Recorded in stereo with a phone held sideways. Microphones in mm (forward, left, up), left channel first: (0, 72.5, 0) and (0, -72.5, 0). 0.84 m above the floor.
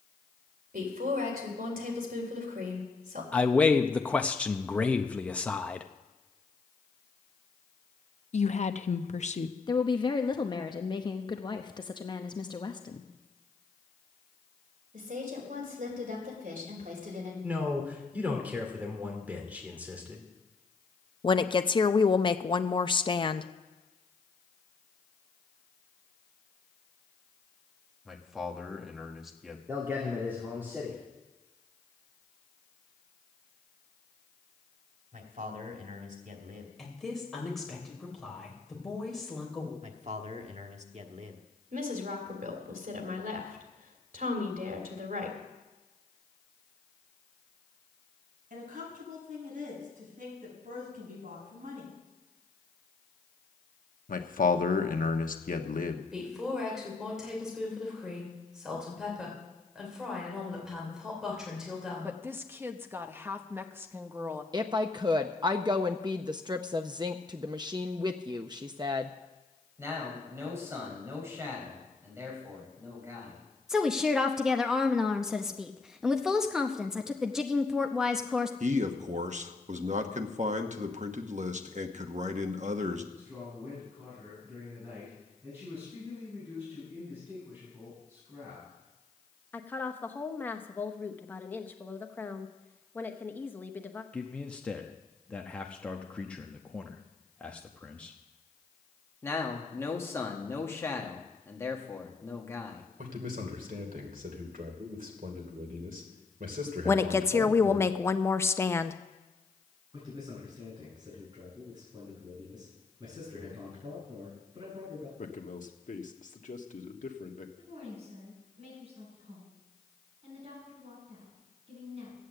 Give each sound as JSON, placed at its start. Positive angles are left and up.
{"t": 0.7, "sound": "a woman speaking", "side_deg": -75, "distance_m": 3.5}
{"t": 3.3, "sound": "a man speaking", "side_deg": 10, "distance_m": 0.6}
{"t": 8.3, "sound": "a woman speaking", "side_deg": 50, "distance_m": 0.7}
{"t": 9.7, "sound": "a woman speaking", "side_deg": 30, "distance_m": 0.7}
{"t": 14.9, "sound": "a woman speaking", "side_deg": -70, "distance_m": 4.0}
{"t": 17.4, "sound": "a man speaking", "side_deg": -10, "distance_m": 2.5}
{"t": 21.2, "sound": "a woman speaking", "side_deg": 35, "distance_m": 0.6}
{"t": 28.1, "sound": "a man speaking", "side_deg": 0, "distance_m": 1.5}
{"t": 29.7, "sound": "a man speaking", "side_deg": -15, "distance_m": 2.5}
{"t": 35.1, "sound": "a man speaking", "side_deg": -65, "distance_m": 2.5}
{"t": 36.8, "sound": "a woman speaking", "side_deg": 0, "distance_m": 3.5}
{"t": 39.8, "sound": "a man speaking", "side_deg": -50, "distance_m": 1.3}
{"t": 41.7, "sound": "a woman speaking", "side_deg": -70, "distance_m": 2.5}
{"t": 48.5, "sound": "a woman speaking", "side_deg": -70, "distance_m": 5.5}
{"t": 54.1, "sound": "a man speaking", "side_deg": 65, "distance_m": 1.1}
{"t": 56.1, "sound": "a woman speaking", "side_deg": -5, "distance_m": 3.5}
{"t": 62.0, "sound": "a woman speaking", "side_deg": -15, "distance_m": 1.0}
{"t": 64.5, "sound": "a woman speaking", "side_deg": -30, "distance_m": 0.5}
{"t": 69.8, "sound": "a man speaking", "side_deg": -15, "distance_m": 5.0}
{"t": 73.7, "sound": "a woman speaking", "side_deg": -5, "distance_m": 0.7}
{"t": 78.6, "sound": "a man speaking", "side_deg": -55, "distance_m": 1.0}
{"t": 83.1, "sound": "a man speaking", "side_deg": -15, "distance_m": 7.5}
{"t": 89.5, "sound": "a woman speaking", "side_deg": 10, "distance_m": 1.0}
{"t": 94.1, "sound": "a man speaking", "side_deg": 10, "distance_m": 0.9}
{"t": 99.2, "sound": "a man speaking", "side_deg": 15, "distance_m": 1.7}
{"t": 103.0, "sound": "a man speaking", "side_deg": -65, "distance_m": 2.5}
{"t": 106.8, "sound": "a woman speaking", "side_deg": 15, "distance_m": 0.6}
{"t": 109.9, "sound": "a man speaking", "side_deg": -30, "distance_m": 7.0}
{"t": 115.2, "sound": "a man speaking", "side_deg": 60, "distance_m": 1.3}
{"t": 117.6, "sound": "a woman speaking", "side_deg": -45, "distance_m": 7.5}